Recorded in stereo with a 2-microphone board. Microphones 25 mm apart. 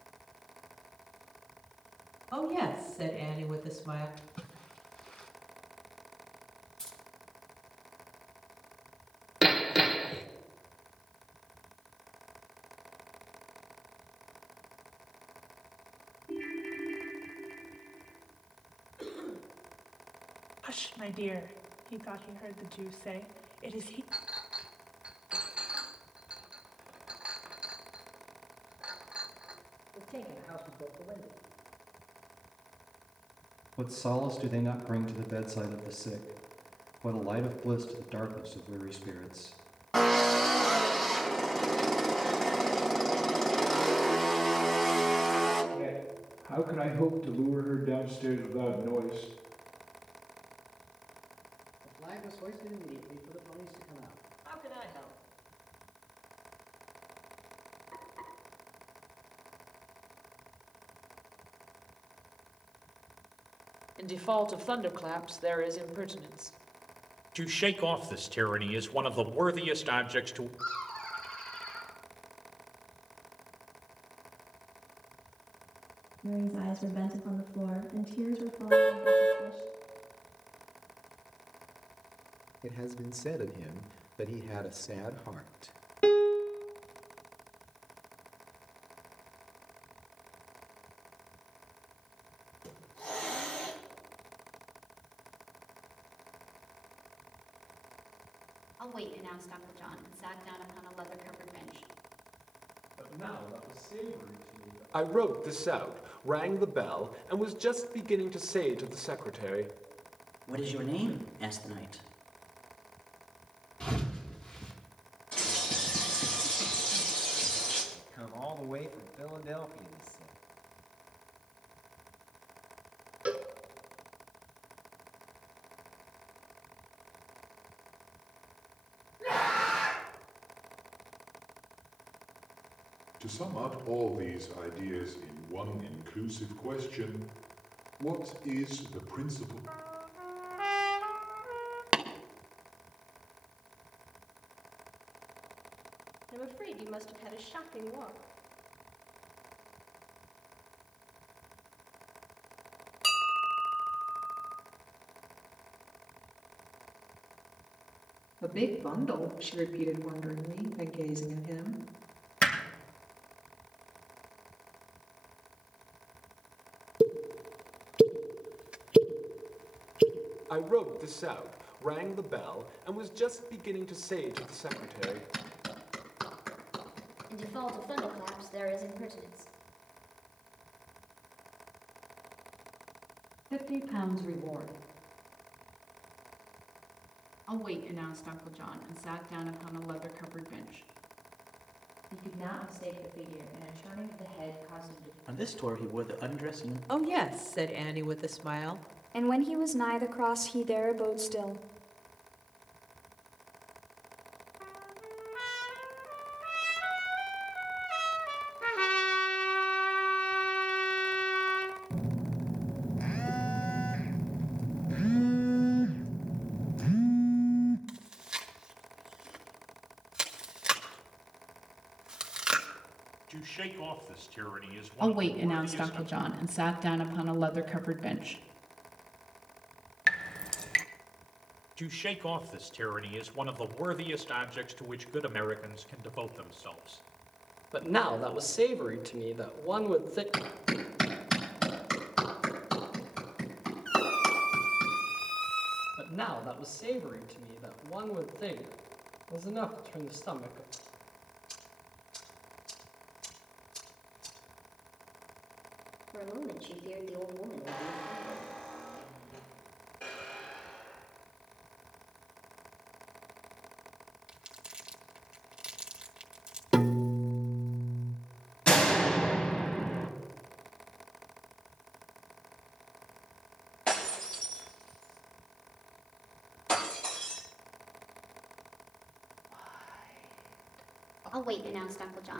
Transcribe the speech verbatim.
"Oh, yes," said Annie with a smile. "Hush, my dear," he thought he heard the Jew say. "It is he." They've taken the house and broke the window. What solace do they not bring to the bedside of the sick? What a light of bliss to the darkness of weary spirits. How could I hope to lure her downstairs without noise? The flag was hoisted immediately for the police to come out. How can I help? In default of thunderclaps, there is impertinence. To shake off this tyranny is one of the worthiest objects to... Mary's eyes were bent upon the floor, and tears were falling on her flesh. It has been said of him that he had a sad heart. "I'll wait," announced Uncle John, and sat down upon a leather-covered bench. "But now that was savory to me." I wrote this out, rang the bell, and was just beginning to say to the secretary, "What is your name?" asked the knight. "Come all the way from Philadelphia," he said. To sum up all these ideas in one inclusive question, what is the principle? I'm afraid you must have had a shocking walk. "A big bundle," she repeated wonderingly and gazing at him. I wrote this out, rang the bell, and was just beginning to say to the secretary, "In default of thunderclaps, there is impertinence." Fifty pounds reward. "I'll wait," announced Uncle John, and sat down upon a leather-covered bench. He could not mistake the figure, and a turning of the head caused him to... On this tour he wore the undress uniform. "Oh, yes," said Annie with a smile. "And when he was nigh the cross, he there abode still." To shake off this tyranny is one "I'll wait," announced Uncle John, and sat down upon a leather-covered bench. To shake off this tyranny is one of the worthiest objects to which good Americans can devote themselves. But now that was savory to me that one would think... But now that was savory to me that one would think was enough to turn the stomach of... For a moment she feared the old woman would be offended. "I'll wait," announced Uncle John,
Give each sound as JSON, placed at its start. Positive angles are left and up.
{"t": 2.3, "sound": "a woman speaking", "side_deg": 20, "distance_m": 3.0}
{"t": 4.2, "sound": "a splash", "side_deg": 50, "distance_m": 2.0}
{"t": 6.8, "sound": "keys jangling", "side_deg": 35, "distance_m": 7.0}
{"t": 9.4, "sound": "hammering", "side_deg": -5, "distance_m": 1.0}
{"t": 16.3, "sound": "a ringtone", "side_deg": 45, "distance_m": 4.5}
{"t": 19.0, "sound": "a cough", "side_deg": 25, "distance_m": 4.5}
{"t": 20.6, "sound": "a woman speaking", "side_deg": 50, "distance_m": 1.3}
{"t": 24.1, "sound": "a clink", "side_deg": -50, "distance_m": 1.4}
{"t": 29.9, "sound": "a man speaking", "side_deg": 40, "distance_m": 3.5}
{"t": 33.8, "sound": "a man speaking", "side_deg": 20, "distance_m": 1.8}
{"t": 39.9, "sound": "a drill", "side_deg": 20, "distance_m": 3.0}
{"t": 45.7, "sound": "a man speaking", "side_deg": 65, "distance_m": 4.0}
{"t": 51.8, "sound": "a man speaking", "side_deg": 55, "distance_m": 4.0}
{"t": 54.4, "sound": "a man speaking", "side_deg": 45, "distance_m": 5.0}
{"t": 57.9, "sound": "frying", "side_deg": 80, "distance_m": 8.5}
{"t": 64.0, "sound": "a woman speaking", "side_deg": -30, "distance_m": 1.0}
{"t": 67.3, "sound": "a man speaking", "side_deg": 0, "distance_m": 0.9}
{"t": 70.6, "sound": "laughter", "side_deg": 55, "distance_m": 7.0}
{"t": 76.2, "sound": "a woman speaking", "side_deg": 75, "distance_m": 3.0}
{"t": 78.7, "sound": "a car horn", "side_deg": 75, "distance_m": 2.0}
{"t": 82.6, "sound": "a man speaking", "side_deg": 20, "distance_m": 0.8}
{"t": 86.0, "sound": "a piano", "side_deg": 55, "distance_m": 0.9}
{"t": 92.6, "sound": "a hiss", "side_deg": 70, "distance_m": 2.5}
{"t": 98.8, "sound": "a woman speaking", "side_deg": 30, "distance_m": 3.5}
{"t": 103.0, "sound": "a man speaking", "side_deg": 35, "distance_m": 5.0}
{"t": 104.9, "sound": "a man speaking", "side_deg": -20, "distance_m": 0.8}
{"t": 110.5, "sound": "a man speaking", "side_deg": 45, "distance_m": 4.0}
{"t": 113.8, "sound": "a thud", "side_deg": 40, "distance_m": 3.0}
{"t": 115.3, "sound": "a bird", "side_deg": 60, "distance_m": 3.5}
{"t": 117.9, "sound": "a man speaking", "side_deg": 65, "distance_m": 1.7}
{"t": 123.2, "sound": "a cowbell", "side_deg": -70, "distance_m": 0.9}
{"t": 129.2, "sound": "a scream", "side_deg": 80, "distance_m": 9.0}
{"t": 133.2, "sound": "a man speaking", "side_deg": 50, "distance_m": 7.0}
{"t": 139.7, "sound": "a trumpet", "side_deg": -25, "distance_m": 1.1}
{"t": 141.9, "sound": "tapping", "side_deg": -40, "distance_m": 0.8}
{"t": 146.3, "sound": "a woman speaking", "side_deg": 35, "distance_m": 3.0}
{"t": 153.0, "sound": "a bell", "side_deg": 5, "distance_m": 0.5}
{"t": 158.4, "sound": "a woman speaking", "side_deg": 50, "distance_m": 4.0}
{"t": 162.4, "sound": "hammering", "side_deg": 65, "distance_m": 4.5}
{"t": 167.0, "sound": "a pop", "side_deg": -50, "distance_m": 0.8}
{"t": 170.5, "sound": "a man speaking", "side_deg": -15, "distance_m": 1.2}
{"t": 174.4, "sound": "a clap", "side_deg": 25, "distance_m": 2.5}
{"t": 177.3, "sound": "a woman speaking", "side_deg": 65, "distance_m": 6.0}
{"t": 183.5, "sound": "a woman speaking", "side_deg": 40, "distance_m": 2.5}
{"t": 187.5, "sound": "a woman speaking", "side_deg": 20, "distance_m": 4.0}
{"t": 192.1, "sound": "a woman speaking", "side_deg": 65, "distance_m": 6.0}
{"t": 195.3, "sound": "a man speaking", "side_deg": 35, "distance_m": 2.0}
{"t": 196.9, "sound": "a woman speaking", "side_deg": 0, "distance_m": 0.8}
{"t": 199.1, "sound": "a woman speaking", "side_deg": 15, "distance_m": 0.8}
{"t": 204.6, "sound": "a trumpet", "side_deg": 25, "distance_m": 2.5}
{"t": 208.6, "sound": "a trumpet", "side_deg": 60, "distance_m": 1.3}
{"t": 211.9, "sound": "a phone buzzing", "side_deg": 70, "distance_m": 0.7}
{"t": 217.9, "sound": "chewing", "side_deg": -30, "distance_m": 1.3}
{"t": 223.3, "sound": "a man speaking", "side_deg": 30, "distance_m": 2.5}
{"t": 225.0, "sound": "a woman speaking", "side_deg": -5, "distance_m": 2.0}
{"t": 230.1, "sound": "dripping", "side_deg": 35, "distance_m": 0.6}
{"t": 231.8, "sound": "a man speaking", "side_deg": 10, "distance_m": 1.1}
{"t": 237.7, "sound": "a man speaking", "side_deg": 10, "distance_m": 1.1}
{"t": 240.3, "sound": "a clap", "side_deg": 30, "distance_m": 5.0}
{"t": 243.8, "sound": "a squeak", "side_deg": 40, "distance_m": 4.5}
{"t": 246.0, "sound": "a man speaking", "side_deg": 55, "distance_m": 2.5}
{"t": 250.7, "sound": "ticking", "side_deg": 40, "distance_m": 4.5}
{"t": 256.1, "sound": "a woman speaking", "side_deg": 55, "distance_m": 5.0}
{"t": 257.7, "sound": "a squeak", "side_deg": 65, "distance_m": 3.0}
{"t": 264.3, "sound": "crumpling", "side_deg": -40, "distance_m": 1.8}
{"t": 266.7, "sound": "a piano", "side_deg": -10, "distance_m": 1.5}
{"t": 268.7, "sound": "a door slam", "side_deg": 55, "distance_m": 2.0}
{"t": 273.9, "sound": "breaking glass", "side_deg": 55, "distance_m": 5.5}
{"t": 279.5, "sound": "whispering", "side_deg": 35, "distance_m": 2.0}
{"t": 281.3, "sound": "a woman speaking", "side_deg": 30, "distance_m": 2.5}